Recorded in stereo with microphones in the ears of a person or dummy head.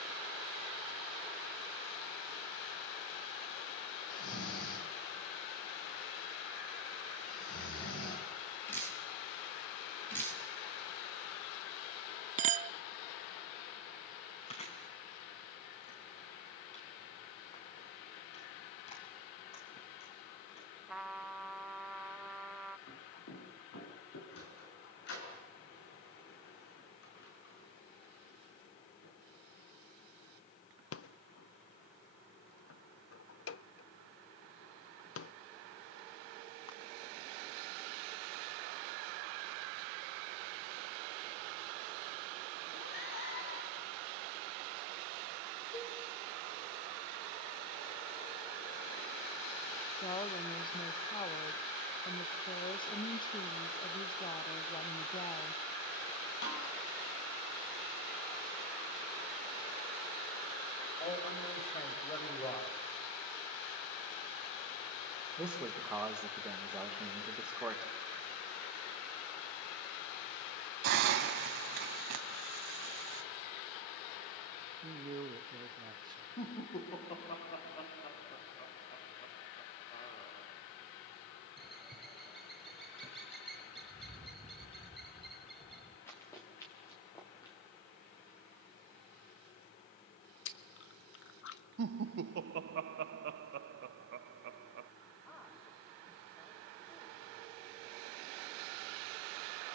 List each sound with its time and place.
4.1 s snoring: 60° left (ahead or behind), 7 m
8.7 s dripping: 15° left (ahead or behind), 3.5 m
12.4 s a clink: 40° right (ahead or behind), 0.6 m
14.5 s chewing: 35° left (ahead or behind), 4 m
20.9 s a trumpet: 5° right (ahead or behind), 0.8 m
22.9 s footsteps: 70° left (ahead or behind), 10 m; by 24.2 s 80° left, 11 m
24.3 s a sliding door: 65° left (ahead or behind), 5.5 m
30.9 s a rattle: 65° left (ahead or behind), 0.7 m
36.7 s crushing: 30° left (ahead or behind), 4 m
42.7 s breathing: 60° left (ahead or behind), 2.5 m
45.7 s a cowbell: 45° left (ahead or behind), 9 m
50.0 s a woman speaking: 25° left (ahead or behind), 1.3 m
56.4 s a snare drum: 70° left (ahead or behind), 8 m
61.0 s a man speaking: 35° left (ahead or behind), 6 m
65.4 s a man speaking: 10° right (ahead or behind), 2.5 m
70.8 s a hiss: 55° right (ahead or behind), 1.7 m
74.8 s a man speaking: 25° right (ahead or behind), 1.0 m
76.4 s laughter: 30° left (ahead or behind), 2.5 m
81.6 s a bird: centre (ahead or behind), 4.5 m
86.1 s running footsteps: 20° left (ahead or behind), 5 m; by 87.6 s 30° left (ahead or behind), 5.5 m
90.5 s chewing: 70° left (ahead or behind), 1.2 m
91.8 s laughter: 60° right (ahead or behind), 0.7 m
95.2 s a woman speaking: 20° left (ahead or behind), 5 m